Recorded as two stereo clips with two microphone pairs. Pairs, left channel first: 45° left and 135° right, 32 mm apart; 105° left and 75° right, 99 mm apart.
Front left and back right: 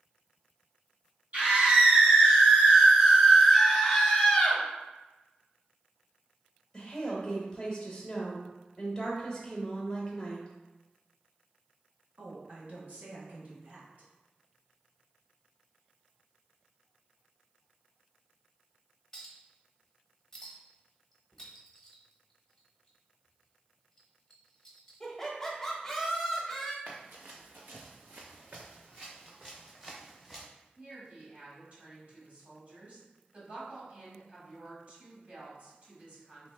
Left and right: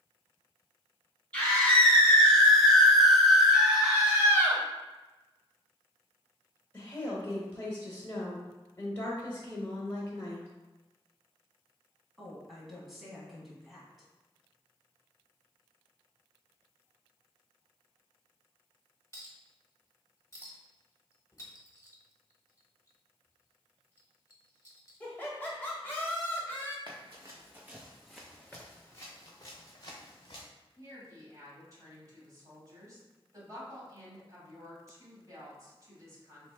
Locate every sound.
1.3 s a scream: straight behind, 1.8 m; by 4.6 s 15° right, 1.1 m
6.7 s a woman speaking: 95° left, 0.9 m
12.2 s a woman speaking: 165° right, 1.7 m
19.1 s a clink: 100° left, 1.0 m
25.0 s laughter: 90° left, 1.0 m
26.9 s running footsteps: 120° right, 1.1 m; by 30.4 s 145° left, 2.0 m
30.8 s a woman speaking: 115° right, 1.7 m